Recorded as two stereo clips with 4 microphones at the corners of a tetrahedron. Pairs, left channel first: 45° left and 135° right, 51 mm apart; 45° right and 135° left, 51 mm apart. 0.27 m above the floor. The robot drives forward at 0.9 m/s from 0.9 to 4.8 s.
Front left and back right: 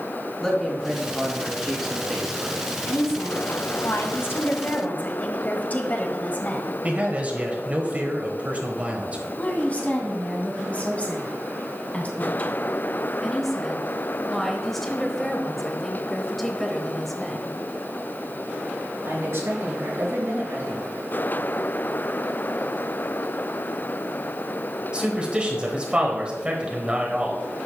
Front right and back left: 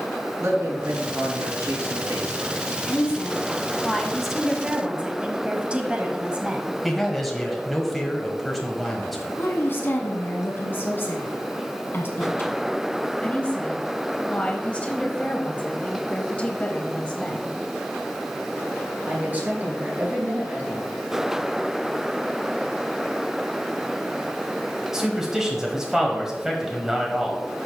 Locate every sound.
0.4 s a man speaking: 125° left, 3.5 m; by 2.8 s 145° left, 4.5 m
2.9 s a woman speaking: 20° left, 2 m; by 6.8 s 80° left, 1.2 m
6.8 s a man speaking: 130° right, 1.3 m
9.4 s a woman speaking: 10° right, 1.8 m
13.2 s a woman speaking: 40° right, 1.0 m
19.0 s a woman speaking: 170° right, 3.5 m
24.9 s a man speaking: 165° right, 1.1 m